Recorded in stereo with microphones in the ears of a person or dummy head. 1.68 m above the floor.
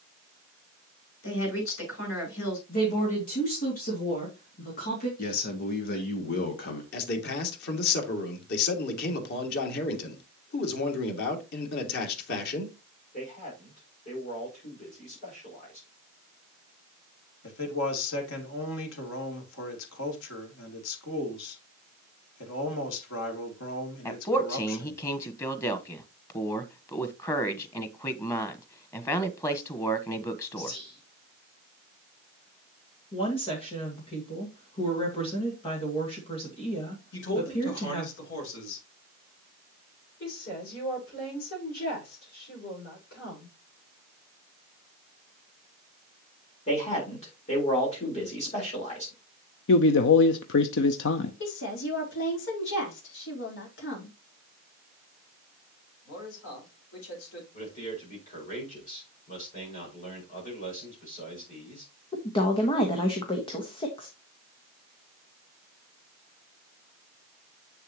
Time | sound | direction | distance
1.2 | a woman speaking | 75° left (ahead or behind) | 6 m
2.7 | a woman speaking | 40° left (ahead or behind) | 2.5 m
5.2 | a man speaking | 50° left (ahead or behind) | 1.2 m
6.9 | a man speaking | 65° left (ahead or behind) | 2.5 m
13.1 | a man speaking | 40° left (ahead or behind) | 5 m
17.4 | a man speaking | 90° left | 2.5 m
24.1 | a man speaking | 20° left (ahead or behind) | 1.1 m
30.6 | whispering | 55° left (ahead or behind) | 3 m
33.1 | a woman speaking | 30° left (ahead or behind) | 2 m
37.1 | a man speaking | 70° left (ahead or behind) | 3.5 m
40.2 | a woman speaking | 50° left (ahead or behind) | 5.5 m
46.7 | a man speaking | 35° left (ahead or behind) | 4 m
49.7 | a man speaking | 75° left (ahead or behind) | 0.6 m
51.4 | a woman speaking | 65° left (ahead or behind) | 3.5 m
56.0 | a man speaking | 70° left (ahead or behind) | 6 m
57.5 | a man speaking | 40° left (ahead or behind) | 5.5 m
62.1 | a woman speaking | 25° left (ahead or behind) | 1.1 m